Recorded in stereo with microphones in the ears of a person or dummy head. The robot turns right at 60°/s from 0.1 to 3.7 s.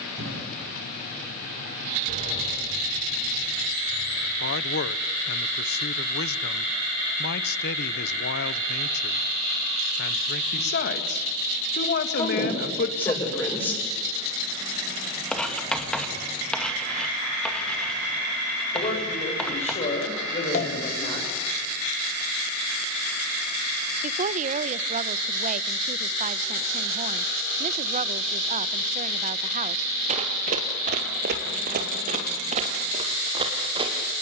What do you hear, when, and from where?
0.2 s a cough: 65° right (ahead or behind), 5.5 m; by 0.7 s 80° right, 5.5 m
2.1 s a sliding door: 50° right, 4 m; by 4.3 s 45° left, 4 m
4.4 s a man speaking: 55° left (ahead or behind), 1.1 m
10.5 s a woman speaking: 55° left (ahead or behind), 1.8 m
12.1 s a woman speaking: 20° left (ahead or behind), 6.5 m
15.3 s writing: centre (ahead or behind), 2.5 m
18.7 s a man speaking: 35° left (ahead or behind), 7.5 m
20.5 s a pop: 40° left (ahead or behind), 1.1 m
24.0 s a woman speaking: 40° right (ahead or behind), 0.8 m
30.1 s running footsteps: 40° right (ahead or behind), 2.5 m; by 34.0 s 25° right (ahead or behind), 3.5 m